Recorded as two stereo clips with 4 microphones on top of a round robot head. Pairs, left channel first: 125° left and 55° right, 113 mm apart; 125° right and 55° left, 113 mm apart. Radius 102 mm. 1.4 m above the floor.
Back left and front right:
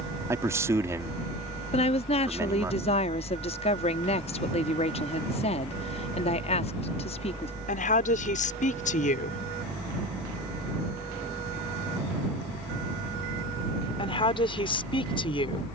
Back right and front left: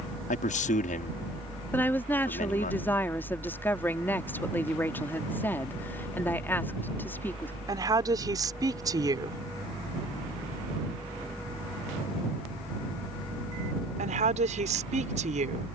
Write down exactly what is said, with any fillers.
I pursued him. But I was naturally desirous of discovering next what Lady Rachel had said, and I asked to speak with him. And how did he speak to you? And how did he speak to you?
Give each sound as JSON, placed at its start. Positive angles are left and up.
{"t": 0.3, "sound": "a man speaking", "azimuth_deg": -125}
{"t": 1.7, "sound": "a woman speaking", "azimuth_deg": 160}
{"t": 7.7, "sound": "a woman speaking", "azimuth_deg": 115}
{"t": 14.0, "sound": "a woman speaking", "azimuth_deg": 80}